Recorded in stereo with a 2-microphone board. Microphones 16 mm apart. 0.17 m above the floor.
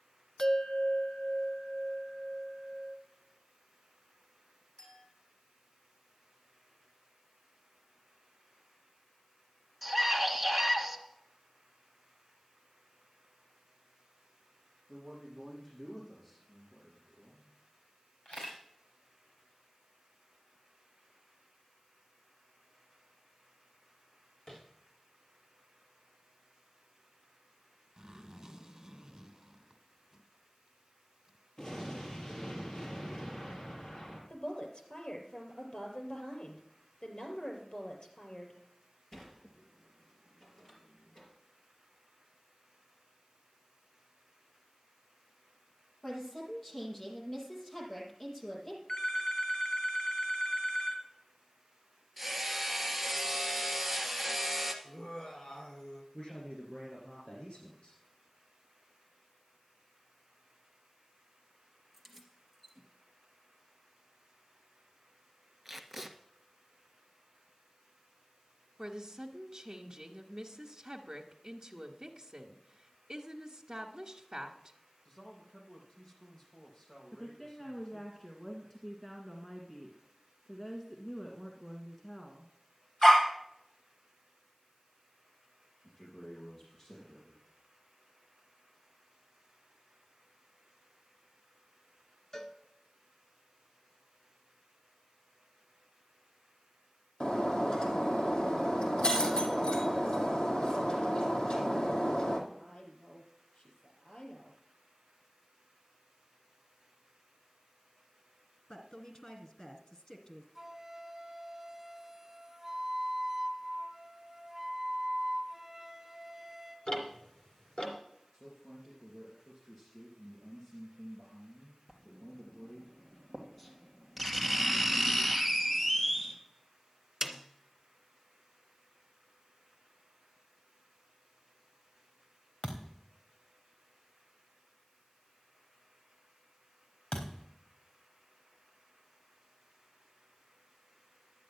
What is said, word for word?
So what are you going to do with us? Inquired the girl. The bullets fired from above and behind. The number of bullets fired. For the sudden changing of Missus Tebrick into a big... Wish I knew the brand of hop that he smokes. For the sudden changing of Missus Tebrick into a vixen is an established fact. Dissolve a couple of teaspoons full of sour. But the thing I was after wasn't to be found on my beat, for those that knew it weren't going to tell. Mister Gray rose precipitously. But though he tried his best to stick to his... So frantic was their efforts to escape from the unseen thing behind that one of the blade...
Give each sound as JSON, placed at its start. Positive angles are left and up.
{"t": 0.4, "sound": "a bell", "side_deg": 35, "distance_m": 1.0}
{"t": 4.8, "sound": "a clink", "side_deg": 55, "distance_m": 4.5}
{"t": 9.8, "sound": "a scream", "side_deg": 5, "distance_m": 2.5}
{"t": 14.9, "sound": "a man speaking", "side_deg": 15, "distance_m": 8.0}
{"t": 18.2, "sound": "a camera shutter", "side_deg": 80, "distance_m": 5.0}
{"t": 24.5, "sound": "tapping", "side_deg": 60, "distance_m": 7.0}
{"t": 28.0, "sound": "a zipper", "side_deg": -35, "distance_m": 1.7}
{"t": 31.6, "sound": "an explosion", "side_deg": 45, "distance_m": 4.0}
{"t": 34.3, "sound": "a woman speaking", "side_deg": 70, "distance_m": 3.5}
{"t": 39.1, "sound": "a sliding door", "side_deg": 30, "distance_m": 4.0}
{"t": 46.0, "sound": "a woman speaking", "side_deg": 25, "distance_m": 5.5}
{"t": 48.9, "sound": "a phone ringing", "side_deg": 70, "distance_m": 2.5}
{"t": 52.2, "sound": "hammering", "side_deg": 0, "distance_m": 1.8}
{"t": 54.8, "sound": "laughter", "side_deg": 55, "distance_m": 2.5}
{"t": 56.1, "sound": "a man speaking", "side_deg": 80, "distance_m": 8.0}
{"t": 61.9, "sound": "keys jangling", "side_deg": 5, "distance_m": 2.5}
{"t": 65.7, "sound": "tape being pulled", "side_deg": -10, "distance_m": 1.3}
{"t": 68.8, "sound": "a woman speaking", "side_deg": -40, "distance_m": 1.3}
{"t": 75.0, "sound": "a man speaking", "side_deg": 35, "distance_m": 5.0}
{"t": 77.1, "sound": "a woman speaking", "side_deg": 15, "distance_m": 1.8}
{"t": 83.0, "sound": "a dog barking", "side_deg": 30, "distance_m": 2.5}
{"t": 85.8, "sound": "a man speaking", "side_deg": 35, "distance_m": 5.5}
{"t": 92.3, "sound": "a cowbell", "side_deg": 40, "distance_m": 1.2}
{"t": 97.2, "sound": "breaking glass", "side_deg": 65, "distance_m": 2.5}
{"t": 102.5, "sound": "a woman speaking", "side_deg": 70, "distance_m": 4.5}
{"t": 108.7, "sound": "a woman speaking", "side_deg": 55, "distance_m": 2.5}
{"t": 110.5, "sound": "a flute", "side_deg": -20, "distance_m": 3.0}
{"t": 116.9, "sound": "ticking", "side_deg": 55, "distance_m": 2.5}
{"t": 118.3, "sound": "a man speaking", "side_deg": 35, "distance_m": 4.0}
{"t": 121.9, "sound": "writing", "side_deg": 10, "distance_m": 3.0}
{"t": 127.2, "sound": "a snare drum", "side_deg": -25, "distance_m": 1.6}
{"t": 132.6, "sound": "a thud", "side_deg": 85, "distance_m": 3.0}
{"t": 137.1, "sound": "a thud", "side_deg": 85, "distance_m": 4.0}